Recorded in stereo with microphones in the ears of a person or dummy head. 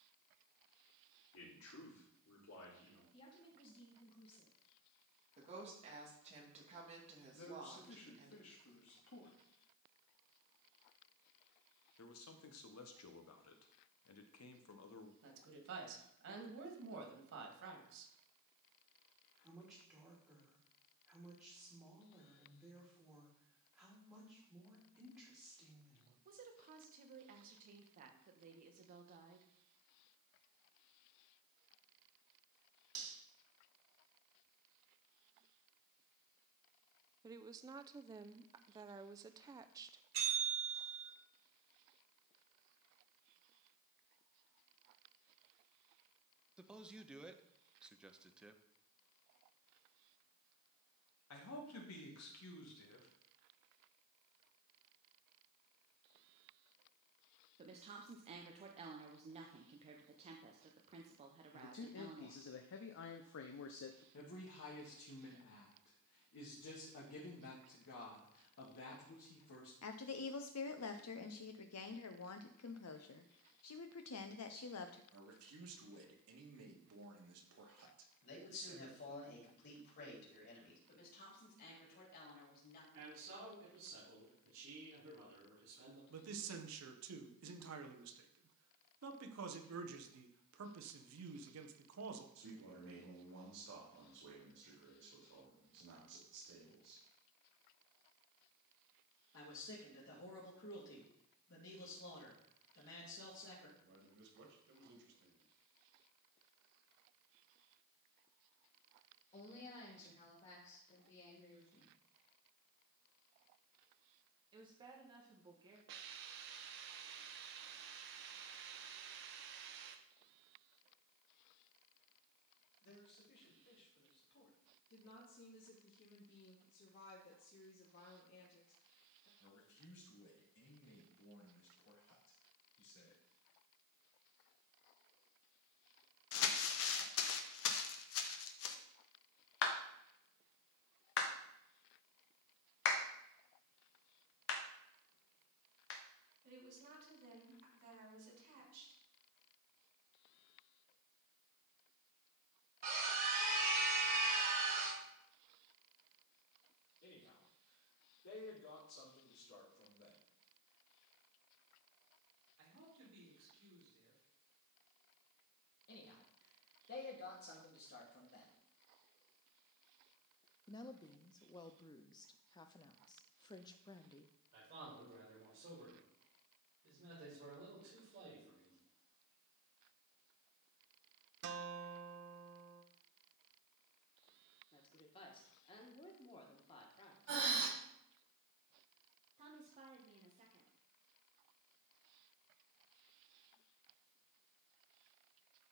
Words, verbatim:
In truth, replied he, the argument was deemed conclusive. The ghost asked him to come into his there lodge. There was sufficient fish for their support. There was something celestial about it, and it came from other... That's good advice, and worth more than five francs. How much darker, how much smaller, and therefore how much more interesting than what... Was it a positively ascertained fact that Lady Isabel died? But it was not to them that I was attached. Suppose you do it, suggested Tip. I hope to be excused if... But Miss Thompson's anger toward Eleanor was nothing compared to the tempest that the principal had aroused in Eleanor. The two pieces of a heavy iron frame were set... Every highest human act is just a giving back to God of that which he first... After the evil spirit left her and she had regained her wonted composure, she would pretend that she loved her. Or refused to wed any mate born in this poor hut. They would soon have fallen a complete prey to their enemies. But Miss Thompson's anger toward Eleanor was nothing. And so it was settled that she and her mother were to spend the... But this censure, too, is entirely mistaken. Not because it urges the purposive views against the causal. Sweetwater made only one stop on his way to Mister Gray's hotel. It was opposite the stables. I was sickened at the horrible cruelty, the needless slaughter, the mad self-sacrifice. Right, this question, that was interesting. Only I, Mister Halifax, don't be angry with me. It was bad enough in Bulgaria. There were sufficient fish for their support. It did not seem as if the human being could survive that series of violent antics. I refused to wed any maid born in this poor hut, he said. But it was not to them that I was attached. Anyhow, they had got something to start from then. I hope to be excused if... Anyhow, they had got something to start from then. Vanilla beans, well bruised, half an ounce. French brandy. I found them rather more soberly. His methods were a little too flighty for me. That's good advice, and worth more than five francs. Tommy spotted me in a second.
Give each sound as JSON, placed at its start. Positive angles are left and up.
{"t": 1.3, "sound": "a man speaking", "side_deg": 85, "distance_m": 3.5}
{"t": 3.1, "sound": "a woman speaking", "side_deg": 30, "distance_m": 2.0}
{"t": 5.4, "sound": "a woman speaking", "side_deg": -35, "distance_m": 2.5}
{"t": 7.3, "sound": "a man speaking", "side_deg": 80, "distance_m": 3.0}
{"t": 12.0, "sound": "a man speaking", "side_deg": 80, "distance_m": 1.1}
{"t": 15.2, "sound": "a woman speaking", "side_deg": -75, "distance_m": 2.5}
{"t": 19.4, "sound": "a woman speaking", "side_deg": -10, "distance_m": 2.5}
{"t": 26.2, "sound": "a woman speaking", "side_deg": -40, "distance_m": 1.2}
{"t": 33.0, "sound": "cutlery clinking", "side_deg": -75, "distance_m": 3.5}
{"t": 37.2, "sound": "a woman speaking", "side_deg": -20, "distance_m": 0.5}
{"t": 40.1, "sound": "a bell", "side_deg": -50, "distance_m": 5.0}
{"t": 46.6, "sound": "a man speaking", "side_deg": -5, "distance_m": 0.7}
{"t": 51.3, "sound": "a man speaking", "side_deg": 80, "distance_m": 2.0}
{"t": 57.6, "sound": "a woman speaking", "side_deg": -30, "distance_m": 0.8}
{"t": 61.5, "sound": "a man speaking", "side_deg": 70, "distance_m": 0.6}
{"t": 64.1, "sound": "a man speaking", "side_deg": 65, "distance_m": 1.7}
{"t": 69.8, "sound": "a woman speaking", "side_deg": 85, "distance_m": 0.7}
{"t": 75.1, "sound": "a man speaking", "side_deg": -90, "distance_m": 2.0}
{"t": 78.2, "sound": "a man speaking", "side_deg": 55, "distance_m": 4.0}
{"t": 80.9, "sound": "a woman speaking", "side_deg": 50, "distance_m": 3.5}
{"t": 82.9, "sound": "a man speaking", "side_deg": -85, "distance_m": 5.0}
{"t": 86.1, "sound": "a man speaking", "side_deg": -75, "distance_m": 1.2}
{"t": 92.3, "sound": "a man speaking", "side_deg": -85, "distance_m": 3.0}
{"t": 99.3, "sound": "a man speaking", "side_deg": 65, "distance_m": 2.5}
{"t": 103.8, "sound": "a man speaking", "side_deg": -60, "distance_m": 1.8}
{"t": 109.3, "sound": "a woman speaking", "side_deg": 35, "distance_m": 2.0}
{"t": 114.5, "sound": "a woman speaking", "side_deg": -20, "distance_m": 1.0}
{"t": 115.9, "sound": "a hiss", "side_deg": -60, "distance_m": 0.9}
{"t": 122.8, "sound": "a man speaking", "side_deg": 65, "distance_m": 3.0}
{"t": 124.9, "sound": "a woman speaking", "side_deg": 60, "distance_m": 3.0}
{"t": 129.4, "sound": "a man speaking", "side_deg": 75, "distance_m": 4.0}
{"t": 136.3, "sound": "crumpling", "side_deg": 75, "distance_m": 1.0}
{"t": 139.6, "sound": "a clap", "side_deg": 60, "distance_m": 1.2}
{"t": 146.4, "sound": "a woman speaking", "side_deg": -50, "distance_m": 5.5}
{"t": 152.8, "sound": "a scream", "side_deg": -45, "distance_m": 2.5}
{"t": 157.0, "sound": "a man speaking", "side_deg": 75, "distance_m": 3.0}
{"t": 162.6, "sound": "a man speaking", "side_deg": -70, "distance_m": 5.0}
{"t": 165.9, "sound": "a man speaking", "side_deg": 55, "distance_m": 2.0}
{"t": 170.7, "sound": "a woman speaking", "side_deg": 20, "distance_m": 0.6}
{"t": 174.5, "sound": "a man speaking", "side_deg": -50, "distance_m": 5.0}
{"t": 181.4, "sound": "a guitar", "side_deg": -65, "distance_m": 0.9}
{"t": 184.7, "sound": "a woman speaking", "side_deg": 30, "distance_m": 1.7}
{"t": 187.3, "sound": "breathing", "side_deg": -80, "distance_m": 5.5}
{"t": 189.4, "sound": "a woman speaking", "side_deg": -35, "distance_m": 1.5}